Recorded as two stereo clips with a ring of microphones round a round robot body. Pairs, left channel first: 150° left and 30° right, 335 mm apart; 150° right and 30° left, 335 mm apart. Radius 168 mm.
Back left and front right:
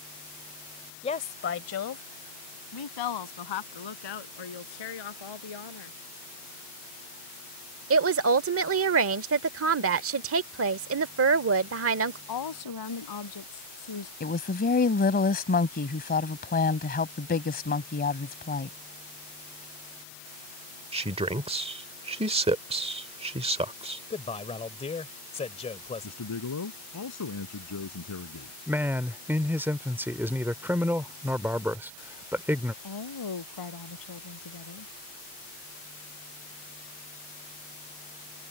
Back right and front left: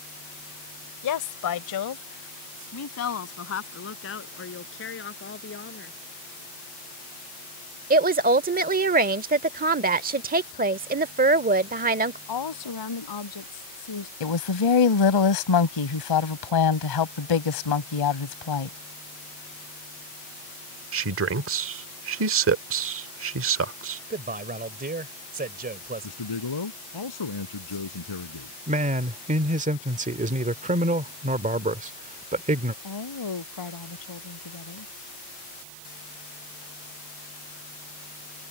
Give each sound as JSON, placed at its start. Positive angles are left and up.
{"t": 1.0, "sound": "a woman speaking", "azimuth_deg": -140}
{"t": 7.9, "sound": "a woman speaking", "azimuth_deg": -20}
{"t": 12.3, "sound": "a woman speaking", "azimuth_deg": 180}
{"t": 14.2, "sound": "a woman speaking", "azimuth_deg": -145}
{"t": 20.9, "sound": "a man speaking", "azimuth_deg": 30}
{"t": 24.1, "sound": "a man speaking", "azimuth_deg": 85}
{"t": 26.0, "sound": "a man speaking", "azimuth_deg": -170}
{"t": 28.7, "sound": "a man speaking", "azimuth_deg": 45}
{"t": 32.8, "sound": "a woman speaking", "azimuth_deg": 180}